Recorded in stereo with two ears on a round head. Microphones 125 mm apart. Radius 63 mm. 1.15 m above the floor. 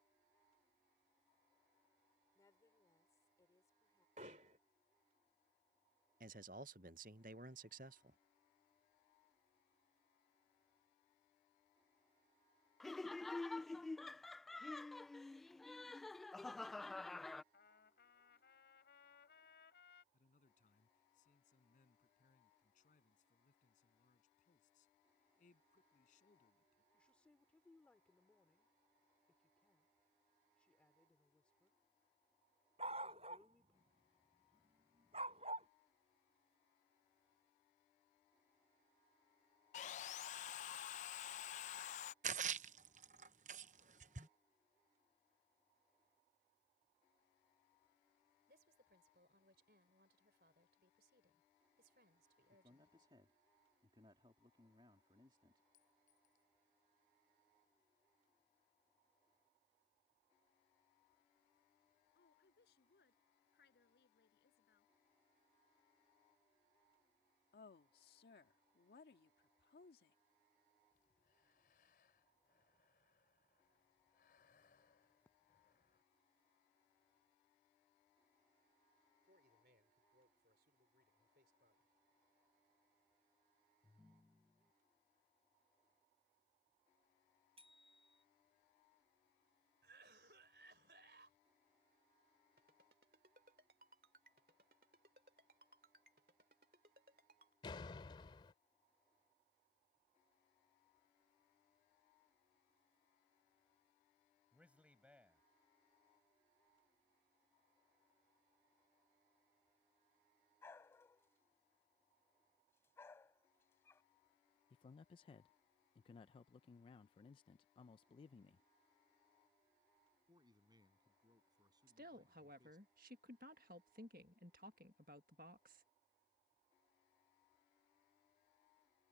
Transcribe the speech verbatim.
Nevertheless, it is perhaps... As has also been seen, they were unsuccessful. At another time, seeing some men preparing a contrivance for lifting some large posts, Abe quickly shouldered the pick. You shall say whatever you like in the morning, if you can, she added in a whisper. This was the principle on which Anne wanted her father to be proceeding, his friends to be urgent. He flung up his head and could not help looking around for an instant. Oh, I wish you would, cried the relieved Lady Isabel. Oh, sir, what are you proposing? Or either man could grope for a suitable greeting and faced about it. Grizzly bear. He flung up his head and could not help looking around for an instant, almost believing me. Or either man could grope for a Still, however, she could not help thinking and talking about the box.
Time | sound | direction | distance
2.4 | a woman speaking | 25° left (ahead or behind) | ?
4.2 | hammering | 50° right (ahead or behind) | ?
6.2 | a man speaking | 60° right (ahead or behind) | ?
12.8 | laughter | centre (ahead or behind) | ?
17.5 | a trumpet | 90° left | ?
20.1 | a man speaking | 55° left (ahead or behind) | ?
26.9 | a woman speaking | 10° left (ahead or behind) | ?
32.8 | a dog barking | 45° right (ahead or behind) | ?
39.7 | sawing | 55° left (ahead or behind) | ?
42.2 | a splash | 55° right (ahead or behind) | ?
48.5 | a woman speaking | 75° right (ahead or behind) | ?
52.5 | a man speaking | 35° right (ahead or behind) | ?
55.7 | a clink | 60° left (ahead or behind) | ?
62.1 | a woman speaking | 90° left | ?
67.5 | a woman speaking | 80° left | ?
70.9 | breathing | 65° left (ahead or behind) | ?
75.0 | a crack | 15° left (ahead or behind) | ?
79.3 | a man speaking | 75° right (ahead or behind) | ?
83.8 | a ringtone | 5° right (ahead or behind) | ?
87.6 | a bicycle bell | 40° right (ahead or behind) | ?
89.8 | a cough | 80° right | ?
92.6 | a ringtone | 75° right (ahead or behind) | ?
97.6 | a door slam | 35° left (ahead or behind) | ?
104.5 | a man speaking | 10° right (ahead or behind) | ?
110.6 | a dog barking | 20° left (ahead or behind) | ?
114.7 | a man speaking | 35° left (ahead or behind) | ?
120.3 | a man speaking | 30° right (ahead or behind) | ?
121.9 | a woman speaking | 65° right (ahead or behind) | ?